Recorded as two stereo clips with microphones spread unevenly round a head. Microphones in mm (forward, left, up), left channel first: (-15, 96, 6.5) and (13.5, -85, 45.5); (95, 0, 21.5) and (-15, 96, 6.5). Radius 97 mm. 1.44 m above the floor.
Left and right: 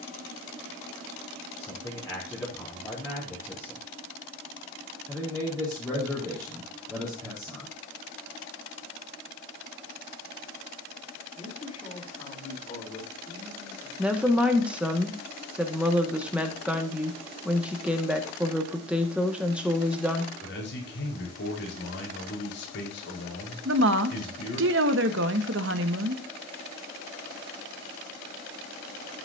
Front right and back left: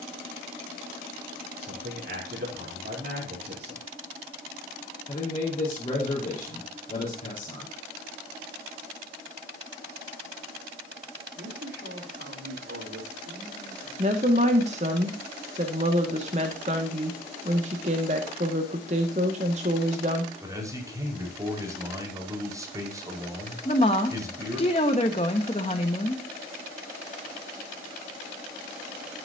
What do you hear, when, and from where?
1.6 s a man speaking: 175° left, 4 m
5.1 s a man speaking: 10° left, 4.5 m
11.3 s a man speaking: 165° left, 4 m
14.0 s a woman speaking: 165° right, 1.9 m
20.4 s a man speaking: 70° left, 5 m
23.6 s a woman speaking: 105° right, 1.4 m